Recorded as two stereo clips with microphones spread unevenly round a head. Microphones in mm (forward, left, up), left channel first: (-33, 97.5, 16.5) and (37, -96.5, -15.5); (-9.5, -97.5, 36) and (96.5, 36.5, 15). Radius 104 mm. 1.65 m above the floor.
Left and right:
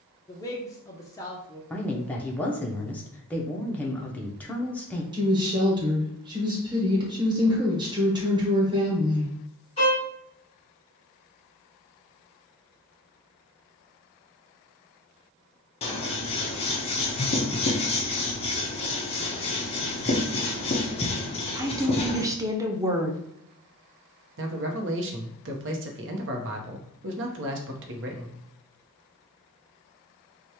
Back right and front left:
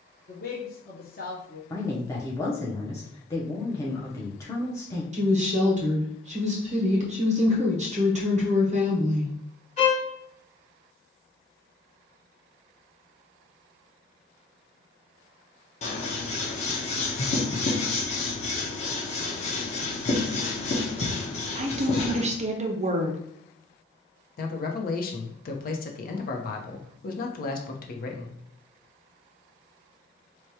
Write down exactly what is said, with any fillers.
Finding that he was in earnest, they warned him of the eternal state. She was sheltered, she was pitied, she was encouraged to return to her family. I don't understand a word. Now the Revelation, though placed at the end of our Bible, was not the last book to be written.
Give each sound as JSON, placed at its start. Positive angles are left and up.
{"t": 0.3, "sound": "a man speaking", "azimuth_deg": 180, "distance_m": 0.6}
{"t": 1.7, "sound": "a man speaking", "azimuth_deg": 175, "distance_m": 0.6}
{"t": 5.1, "sound": "a woman speaking", "azimuth_deg": 5, "distance_m": 1.0}
{"t": 9.8, "sound": "a violin", "azimuth_deg": 175, "distance_m": 1.9}
{"t": 15.8, "sound": "scissors", "azimuth_deg": 170, "distance_m": 0.7}
{"t": 21.6, "sound": "a woman speaking", "azimuth_deg": 10, "distance_m": 0.5}
{"t": 24.4, "sound": "a man speaking", "azimuth_deg": -105, "distance_m": 0.8}